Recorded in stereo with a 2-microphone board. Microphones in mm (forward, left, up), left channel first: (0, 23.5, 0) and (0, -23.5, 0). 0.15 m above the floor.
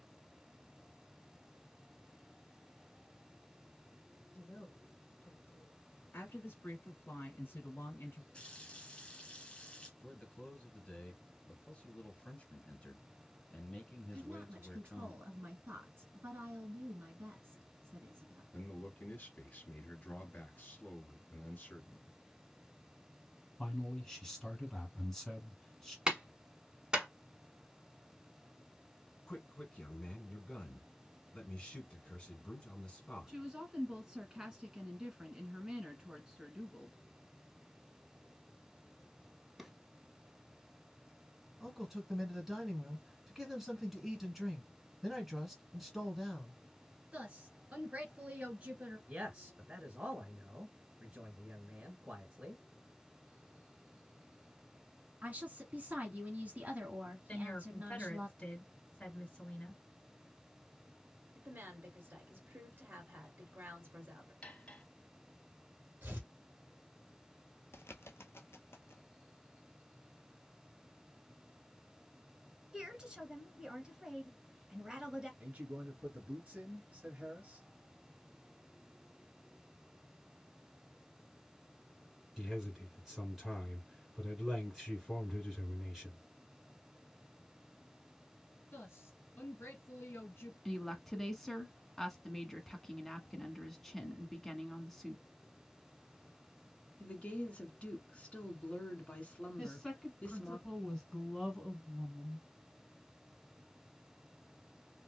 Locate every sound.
4.3 s a woman speaking: 30° left (ahead or behind), 1.7 m
6.1 s a woman speaking: 45° left (ahead or behind), 2 m
8.3 s a running tap: 25° left (ahead or behind), 1.2 m
10.0 s a man speaking: 25° left (ahead or behind), 1.6 m
14.1 s a woman speaking: 50° right (ahead or behind), 2.5 m
18.5 s a man speaking: 40° left (ahead or behind), 1.7 m
23.6 s a man speaking: 10° left (ahead or behind), 1.5 m
26.1 s a clap: 15° right (ahead or behind), 1.1 m
29.3 s a man speaking: 25° left (ahead or behind), 1.7 m
33.3 s a woman speaking: 10° right (ahead or behind), 1.9 m
39.6 s a drawer: 5° right (ahead or behind), 0.7 m
41.6 s a man speaking: 5° right (ahead or behind), 1.6 m
47.1 s a woman speaking: 30° right (ahead or behind), 2.5 m
49.1 s a man speaking: 25° right (ahead or behind), 2.5 m
55.2 s a woman speaking: 30° right (ahead or behind), 1.3 m
57.3 s a woman speaking: 30° left (ahead or behind), 2.5 m
61.4 s a woman speaking: 50° right (ahead or behind), 2 m
64.4 s cutlery clinking: 25° left (ahead or behind), 1.6 m
66.0 s tearing paper: 45° right (ahead or behind), 1.8 m
67.7 s a bird: 65° left (ahead or behind), 0.7 m
72.7 s a woman speaking: 10° right (ahead or behind), 1.3 m
75.4 s a man speaking: 30° right (ahead or behind), 1.9 m
82.4 s a man speaking: 5° left (ahead or behind), 1.5 m
88.7 s a woman speaking: 60° left (ahead or behind), 2 m
90.7 s a woman speaking: 5° left (ahead or behind), 1.1 m
97.0 s a woman speaking: 30° left (ahead or behind), 1.4 m
99.6 s a woman speaking: 10° left (ahead or behind), 1.5 m